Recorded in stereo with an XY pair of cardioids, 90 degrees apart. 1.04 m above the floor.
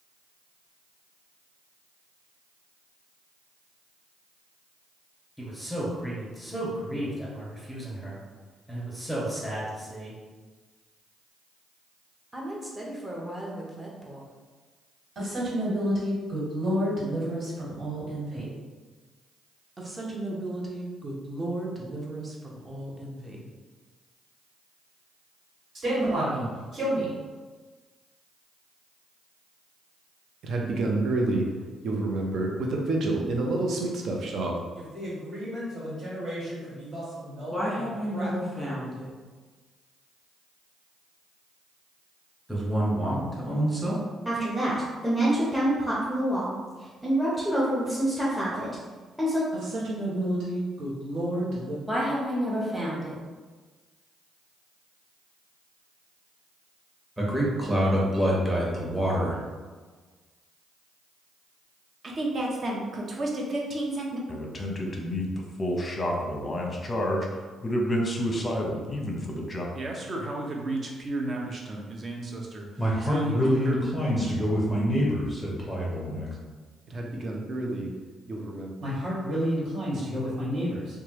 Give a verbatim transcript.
He was so grieved, so grieved at my refusing her, and it was so sad to see. Of such a nobility, good Lord, deliver us from all envy. Of such a nobility, good Lord, deliver us from all envy. It had begun early, you'll remember, with a vigil in a little sweetstuff shop. Why have you never found it? Does one want to own some? After that, the man took down the pot from the wall and rubbed him over with some stuff out of it, and so Of such a nobility, good Lord, deliver. Why have I never found it? A great cloud of blood dyed the water. I think that's that twisted fifteen cent. Have attempted to meet the full shock of the lion's charge would have been suicidal, even for the giant. He asked her how we could reach Peer Neverstone, his ancestor. My heart really inclines to go with my neighbor, said Pliable next. It had begun early, you'll remember. My heart really inclines to go with my neighbors.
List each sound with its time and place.
5.4 s a man speaking: straight ahead, 1.6 m
12.3 s a woman speaking: 10° right, 0.7 m
15.2 s a woman speaking: 55° right, 2.0 m
19.8 s a woman speaking: 25° right, 0.8 m
25.8 s a man speaking: 50° right, 1.8 m
30.4 s a man speaking: 65° right, 0.6 m
34.8 s a man speaking: 50° right, 1.9 m
37.5 s a woman speaking: 5° left, 1.3 m
42.5 s a man speaking: straight ahead, 1.6 m
44.2 s a woman speaking: straight ahead, 0.7 m
49.5 s a woman speaking: 70° right, 0.9 m
51.9 s a woman speaking: 5° right, 1.2 m
57.2 s a man speaking: 15° right, 1.1 m
62.0 s a woman speaking: 45° right, 0.7 m
64.3 s a man speaking: 35° left, 0.6 m
69.8 s a man speaking: 40° right, 0.7 m
72.8 s a man speaking: straight ahead, 0.8 m
76.9 s a man speaking: 40° right, 0.7 m
78.8 s a man speaking: 60° right, 1.7 m